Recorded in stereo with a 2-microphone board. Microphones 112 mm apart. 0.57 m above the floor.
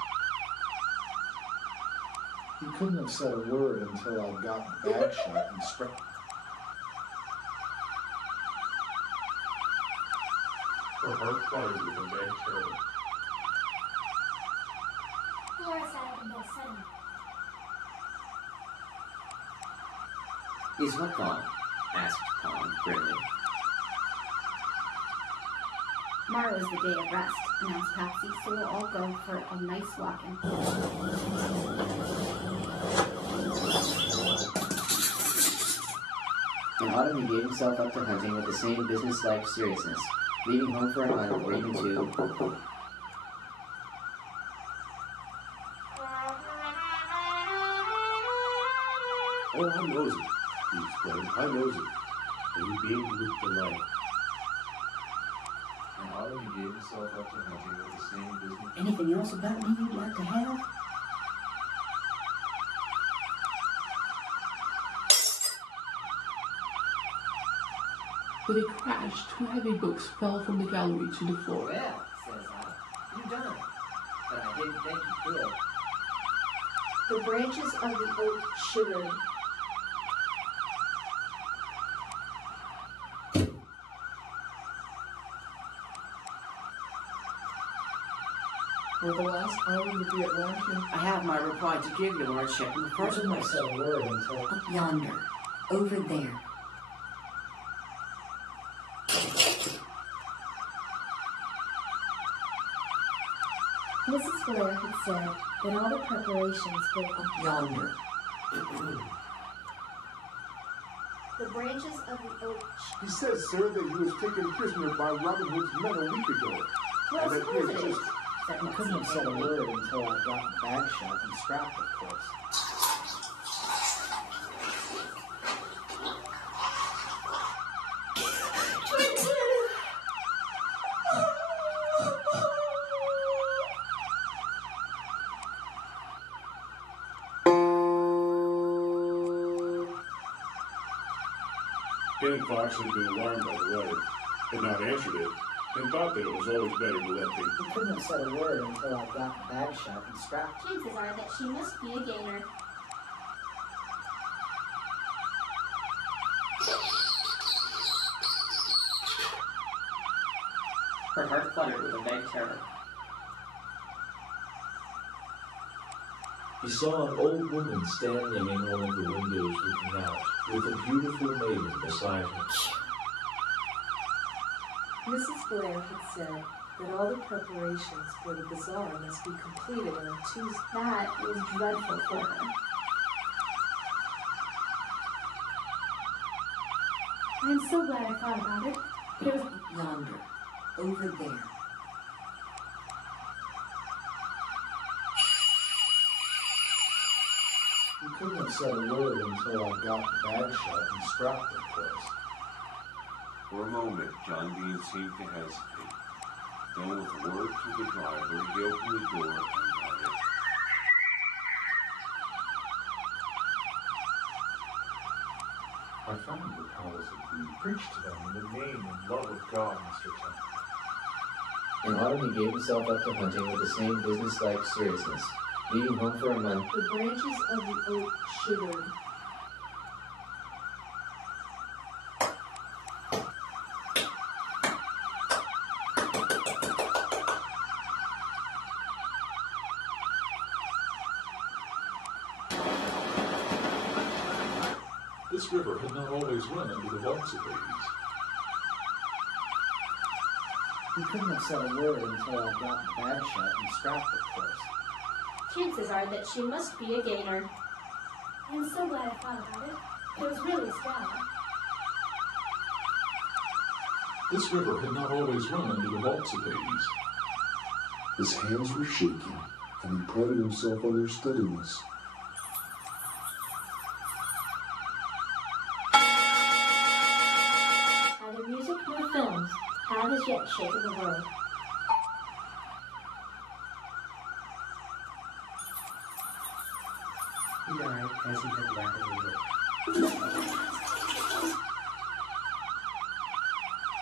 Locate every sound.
2.6 s a man speaking: centre (ahead or behind), 0.8 m
4.8 s a giggle: 5° right (ahead or behind), 2.5 m
11.0 s a man speaking: 15° right (ahead or behind), 2.5 m
15.6 s a woman speaking: 20° left (ahead or behind), 2 m
20.8 s a man speaking: 30° right (ahead or behind), 0.6 m
26.3 s a woman speaking: 15° right (ahead or behind), 0.7 m
30.4 s a bird: 40° left (ahead or behind), 1.3 m
34.5 s writing: 5° left (ahead or behind), 0.8 m
36.8 s a man speaking: 25° right (ahead or behind), 0.6 m
41.1 s knocking: 65° left (ahead or behind), 0.9 m
45.9 s a trumpet: 15° right (ahead or behind), 2.5 m
49.5 s a man speaking: 30° left (ahead or behind), 0.7 m
56.0 s a man speaking: 10° right (ahead or behind), 2.5 m
58.8 s a man speaking: 15° left (ahead or behind), 1.2 m
65.1 s breaking glass: 75° right (ahead or behind), 0.6 m
68.5 s a woman speaking: 15° left (ahead or behind), 0.6 m
71.6 s a man speaking: 10° left (ahead or behind), 1.5 m
77.1 s a woman speaking: 5° right (ahead or behind), 1.2 m
83.3 s a thud: 20° right (ahead or behind), 1.5 m
89.0 s a woman speaking: 25° left (ahead or behind), 0.8 m
90.9 s a woman speaking: 20° right (ahead or behind), 0.7 m
93.0 s a man speaking: 20° left (ahead or behind), 2.5 m
94.5 s a woman speaking: 25° left (ahead or behind), 1.0 m
99.1 s scissors: 50° right (ahead or behind), 0.5 m
104.1 s a woman speaking: 20° left (ahead or behind), 1.0 m
107.2 s a woman speaking: 5° right (ahead or behind), 2.5 m
108.5 s throat clearing: 45° left (ahead or behind), 0.9 m
111.4 s a woman speaking: 10° left (ahead or behind), 1.6 m
113.0 s a man speaking: 35° right (ahead or behind), 0.7 m
117.1 s a woman speaking: 25° left (ahead or behind), 0.6 m
118.6 s a man speaking: 15° left (ahead or behind), 0.6 m
122.5 s chewing: 20° left (ahead or behind), 1.5 m
128.2 s a sneeze: 5° right (ahead or behind), 1.4 m
130.8 s crying: 40° right (ahead or behind), 0.8 m
137.5 s a guitar: 10° right (ahead or behind), 1.0 m
142.2 s a man speaking: 15° right (ahead or behind), 0.9 m
147.6 s a man speaking: 20° left (ahead or behind), 1.9 m
150.6 s a woman speaking: 35° right (ahead or behind), 1.2 m
156.6 s cutlery clinking: 50° left (ahead or behind), 0.8 m
161.2 s a man speaking: 40° left (ahead or behind), 0.7 m
166.6 s a man speaking: 15° right (ahead or behind), 2.0 m
172.5 s whispering: 15° right (ahead or behind), 1.4 m
175.1 s a woman speaking: 10° right (ahead or behind), 1.0 m
180.7 s a woman speaking: 30° left (ahead or behind), 1.6 m
187.4 s a woman speaking: 15° right (ahead or behind), 0.8 m
189.5 s a woman speaking: 40° left (ahead or behind), 1.3 m
195.2 s a phone ringing: 65° right (ahead or behind), 0.7 m
198.0 s a man speaking: 25° left (ahead or behind), 1.2 m
203.5 s a man speaking: 20° right (ahead or behind), 0.6 m
210.2 s a bird: 15° right (ahead or behind), 2 m
216.1 s a man speaking: 5° right (ahead or behind), 1.5 m
217.6 s a man speaking: 10° left (ahead or behind), 2.5 m
221.8 s a man speaking: 5° left (ahead or behind), 2.5 m
226.7 s a woman speaking: 5° right (ahead or behind), 2.5 m
232.2 s a clap: 15° right (ahead or behind), 1.7 m
242.5 s a pop: 35° left (ahead or behind), 1.5 m
245.3 s a man speaking: 20° right (ahead or behind), 0.9 m
251.0 s a man speaking: 10° left (ahead or behind), 0.6 m
255.5 s a woman speaking: 25° right (ahead or behind), 0.9 m
258.5 s a woman speaking: centre (ahead or behind), 2.5 m
264.3 s a man speaking: 20° left (ahead or behind), 1.2 m
268.2 s a man speaking: 15° left (ahead or behind), 1.1 m
272.4 s keys jangling: 15° left (ahead or behind), 2.5 m
275.9 s an alarm: 5° left (ahead or behind), 2.5 m
278.2 s a woman speaking: 15° right (ahead or behind), 2 m
281.9 s a bell: 20° left (ahead or behind), 1.8 m
285.6 s keys jangling: 10° left (ahead or behind), 2.0 m
287.7 s a man speaking: 10° right (ahead or behind), 1.9 m
289.9 s a toilet flushing: 75° left (ahead or behind), 0.8 m